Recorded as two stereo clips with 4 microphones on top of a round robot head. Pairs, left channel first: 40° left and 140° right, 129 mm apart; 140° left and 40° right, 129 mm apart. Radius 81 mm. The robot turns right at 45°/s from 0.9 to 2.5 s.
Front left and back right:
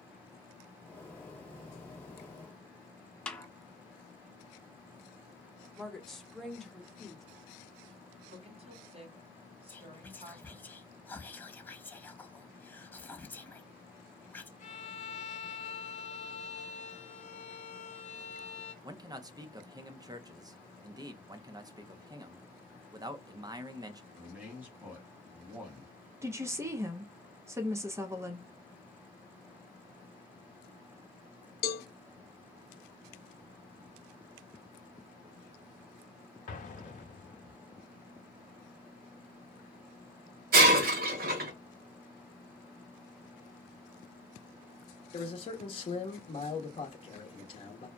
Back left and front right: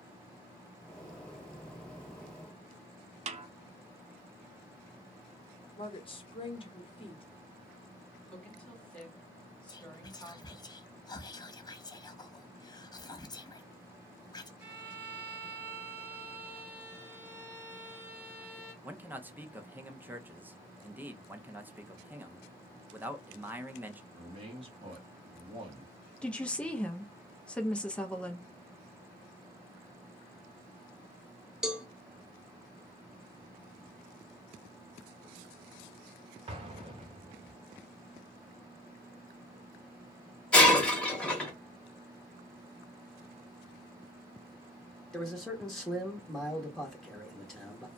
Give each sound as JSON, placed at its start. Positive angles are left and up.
{"t": 3.3, "sound": "a snare drum", "azimuth_deg": -40, "distance_m": 0.5}
{"t": 5.8, "sound": "a woman speaking", "azimuth_deg": 130, "distance_m": 1.1}
{"t": 8.3, "sound": "a woman speaking", "azimuth_deg": -145, "distance_m": 1.6}
{"t": 9.7, "sound": "whispering", "azimuth_deg": 110, "distance_m": 0.7}
{"t": 14.6, "sound": "a violin", "azimuth_deg": 35, "distance_m": 0.8}
{"t": 18.8, "sound": "a man speaking", "azimuth_deg": -110, "distance_m": 0.6}
{"t": 24.1, "sound": "a man speaking", "azimuth_deg": -65, "distance_m": 1.5}
{"t": 26.2, "sound": "a woman speaking", "azimuth_deg": -155, "distance_m": 0.5}
{"t": 31.6, "sound": "a cowbell", "azimuth_deg": 45, "distance_m": 0.6}
{"t": 36.5, "sound": "an explosion", "azimuth_deg": 10, "distance_m": 0.7}
{"t": 40.5, "sound": "breaking glass", "azimuth_deg": -140, "distance_m": 0.9}
{"t": 45.1, "sound": "a man speaking", "azimuth_deg": 50, "distance_m": 0.8}